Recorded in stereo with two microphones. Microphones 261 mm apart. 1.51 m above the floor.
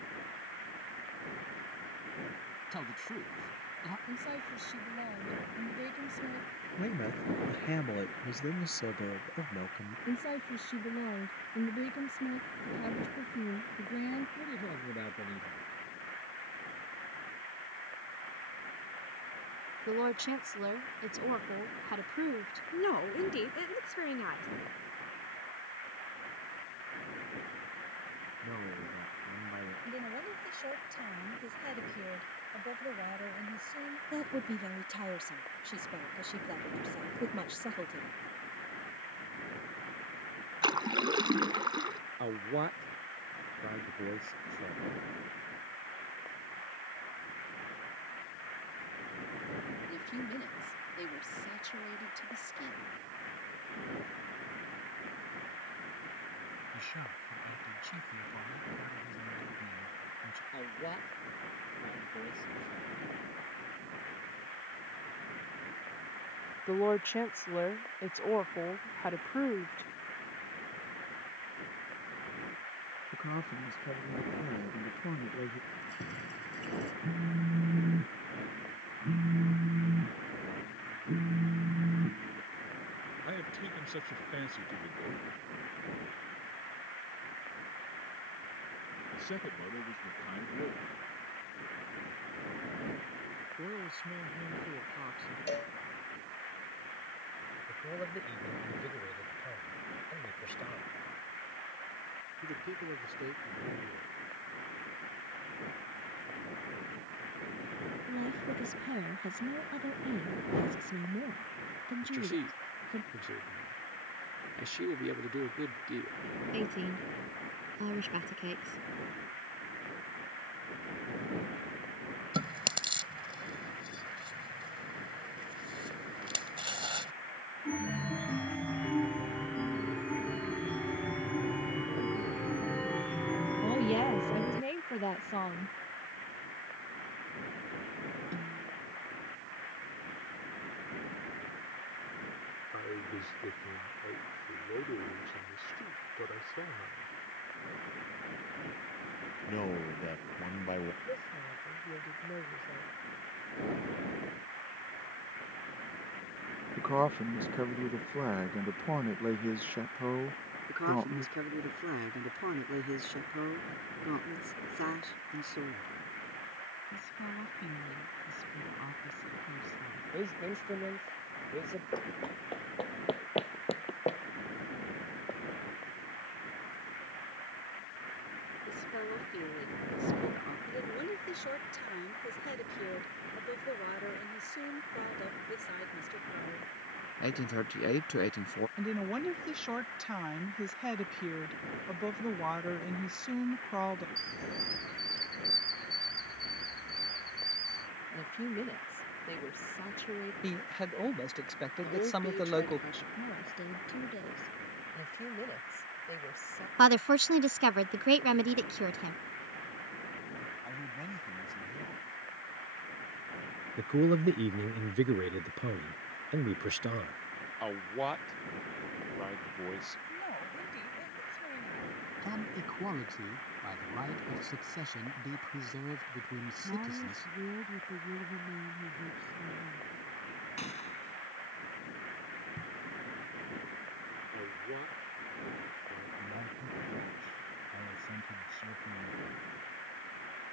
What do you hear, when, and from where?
2.7 s a man speaking: centre (ahead or behind)
4.1 s a woman speaking: 40° right (ahead or behind)
6.8 s a man speaking: 35° left (ahead or behind)
10.1 s a woman speaking: 40° left (ahead or behind)
14.4 s a man speaking: 40° left (ahead or behind)
19.9 s a woman speaking: 80° right
22.7 s a woman speaking: 60° left (ahead or behind)
28.4 s a man speaking: 75° right (ahead or behind)
29.9 s a woman speaking: 35° right (ahead or behind)
34.1 s a woman speaking: 20° right (ahead or behind)
40.6 s a splash: 15° right (ahead or behind)
42.2 s a man speaking: 50° right (ahead or behind)
49.9 s a woman speaking: 40° left (ahead or behind)
56.7 s a man speaking: 80° right
60.5 s a man speaking: 30° left (ahead or behind)
66.7 s a woman speaking: 10° left (ahead or behind)
73.1 s a woman speaking: 65° left (ahead or behind)
75.7 s keys jangling: 60° left (ahead or behind)
77.0 s a phone buzzing: 60° right (ahead or behind)
83.2 s a man speaking: 50° right (ahead or behind)
89.1 s a man speaking: 60° left (ahead or behind)
93.6 s a man speaking: 20° right (ahead or behind)
95.5 s a cowbell: 40° left (ahead or behind)
97.7 s a man speaking: 5° left (ahead or behind)
102.4 s a man speaking: 80° right
108.1 s a woman speaking: 50° right (ahead or behind)
112.0 s a man speaking: 50° right (ahead or behind)
116.5 s a woman speaking: 30° right (ahead or behind)
122.3 s chewing: 20° right (ahead or behind)
127.7 s a chime: 5° left (ahead or behind)
133.6 s a woman speaking: 25° left (ahead or behind)
138.3 s a snare drum: 80° right
142.7 s a man speaking: 60° left (ahead or behind)
149.5 s a man speaking: 30° left (ahead or behind)
151.0 s a woman speaking: 35° left (ahead or behind)
156.8 s a woman speaking: 5° right (ahead or behind)
160.7 s a woman speaking: 85° right
166.9 s a woman speaking: 75° left (ahead or behind)
170.1 s a man speaking: 10° right (ahead or behind)
171.9 s running footsteps: 15° left (ahead or behind); by 175.4 s 25° left (ahead or behind)
178.7 s a woman speaking: 65° left (ahead or behind)
180.7 s a woman speaking: 45° left (ahead or behind)
187.2 s a man speaking: 65° left (ahead or behind)
188.8 s a woman speaking: 5° right (ahead or behind)
194.2 s a squeak: 65° left (ahead or behind)
198.1 s a woman speaking: 10° left (ahead or behind)
200.4 s a man speaking: centre (ahead or behind)
201.8 s a woman speaking: 50° left (ahead or behind)
203.2 s a woman speaking: 50° left (ahead or behind)
204.9 s a woman speaking: 10° left (ahead or behind)
206.8 s a woman speaking: 70° right (ahead or behind)
210.7 s a man speaking: centre (ahead or behind)
213.8 s a man speaking: 55° right (ahead or behind)
217.6 s a man speaking: centre (ahead or behind)
220.1 s a woman speaking: 35° left (ahead or behind)
222.2 s a man speaking: 15° right (ahead or behind)
226.6 s a woman speaking: 20° right (ahead or behind)
230.6 s a gunshot: 25° left (ahead or behind)
232.6 s a thud: 60° left (ahead or behind)
234.3 s a man speaking: 65° right (ahead or behind)
236.2 s a man speaking: 50° right (ahead or behind)